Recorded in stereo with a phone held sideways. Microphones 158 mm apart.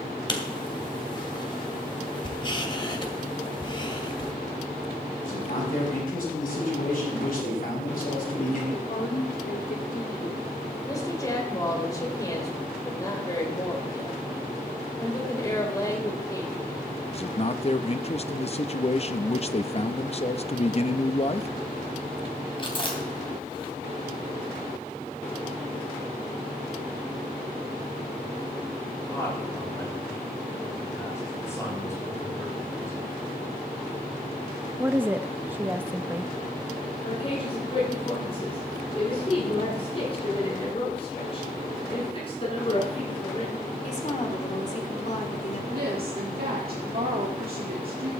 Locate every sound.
0.3 s writing: 30° left (ahead or behind), 1.9 m
5.2 s a man speaking: 65° left (ahead or behind), 7.5 m
8.7 s a woman speaking: 60° left (ahead or behind), 2 m
10.9 s a woman speaking: 25° left (ahead or behind), 3.5 m
17.1 s a man speaking: 40° left (ahead or behind), 0.7 m
22.6 s chewing: 35° left (ahead or behind), 3 m
29.1 s a man speaking: 20° left (ahead or behind), 8.5 m
34.8 s a woman speaking: 10° right (ahead or behind), 0.5 m
37.0 s a woman speaking: 40° left (ahead or behind), 8.5 m
43.8 s a woman speaking: 45° left (ahead or behind), 3 m
45.7 s a woman speaking: 70° right (ahead or behind), 1.8 m